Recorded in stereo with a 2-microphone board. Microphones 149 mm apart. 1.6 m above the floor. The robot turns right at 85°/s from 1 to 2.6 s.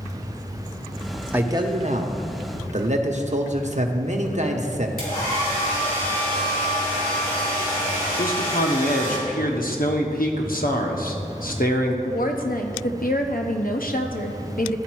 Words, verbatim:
I tell you now, the Lettish soldiers have many times said. Just upon the edge appeared the snowy peak of Saris, staring. Towards night, the fear of having no shelter made the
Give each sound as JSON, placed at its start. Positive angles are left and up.
{"t": 1.3, "sound": "a man speaking", "azimuth_deg": -170, "distance_m": 0.8}
{"t": 5.0, "sound": "a hair dryer", "side_deg": 80, "distance_m": 3.0}
{"t": 8.2, "sound": "a man speaking", "side_deg": 75, "distance_m": 0.9}
{"t": 12.1, "sound": "a woman speaking", "side_deg": 75, "distance_m": 0.8}